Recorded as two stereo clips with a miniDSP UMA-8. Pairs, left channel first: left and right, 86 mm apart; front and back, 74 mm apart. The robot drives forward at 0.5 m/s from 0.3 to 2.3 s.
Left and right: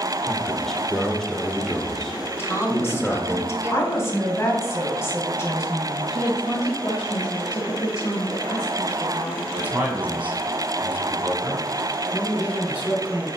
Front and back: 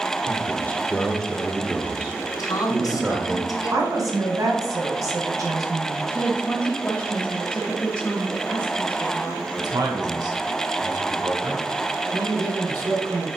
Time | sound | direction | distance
0.2 | a man speaking | 10° left | 1.2 m
2.4 | a woman speaking | 35° left | 2.5 m
3.7 | a woman speaking | 150° left | 3 m
6.1 | a woman speaking | 75° left | 1.4 m
9.6 | a man speaking | 160° right | 2.5 m
12.1 | a man speaking | 160° right | 3 m